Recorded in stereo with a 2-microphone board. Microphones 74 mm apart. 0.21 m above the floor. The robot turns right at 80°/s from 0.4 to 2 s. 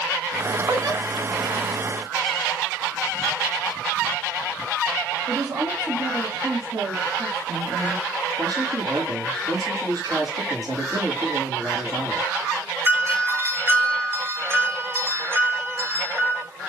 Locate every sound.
0.7 s a giggle: 60° right (ahead or behind), 3 m; by 1.0 s 55° right (ahead or behind), 3 m
5.3 s a woman speaking: 50° right (ahead or behind), 2 m
8.4 s a man speaking: 60° right (ahead or behind), 4 m
12.8 s a doorbell: 35° right (ahead or behind), 1.9 m